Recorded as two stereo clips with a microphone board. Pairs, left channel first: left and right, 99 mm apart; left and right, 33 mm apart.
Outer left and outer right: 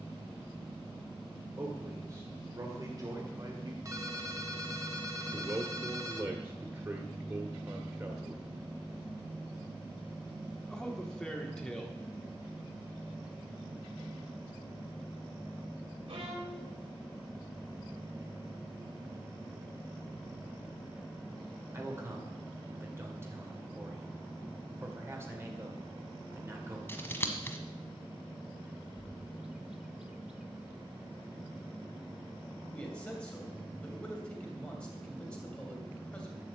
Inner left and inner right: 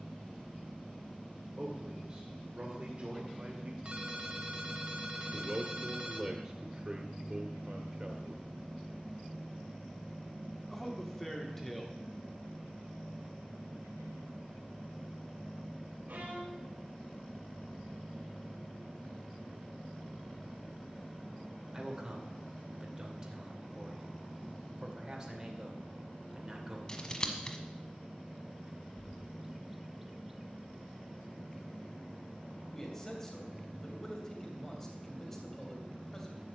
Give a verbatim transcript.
Openings roughly joint by feet. The well-formed legs portray the old-time cowboy. How of a fairy tale? I will come, but don't tell Ori. Or perhaps I may go, but not go. We had said so, but it would have taken months to convince the public that the president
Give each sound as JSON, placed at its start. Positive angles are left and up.
{"t": 1.6, "sound": "a man speaking", "side_deg": -30, "distance_m": 3.0}
{"t": 3.9, "sound": "a ringtone", "side_deg": -35, "distance_m": 2.0}
{"t": 5.3, "sound": "a man speaking", "side_deg": -25, "distance_m": 1.2}
{"t": 10.7, "sound": "a man speaking", "side_deg": 5, "distance_m": 1.6}
{"t": 16.1, "sound": "a violin", "side_deg": -60, "distance_m": 3.0}
{"t": 21.7, "sound": "a man speaking", "side_deg": -25, "distance_m": 2.5}
{"t": 26.9, "sound": "scissors", "side_deg": 20, "distance_m": 1.5}
{"t": 29.0, "sound": "a bird", "side_deg": -10, "distance_m": 1.1}
{"t": 32.7, "sound": "a man speaking", "side_deg": 10, "distance_m": 2.5}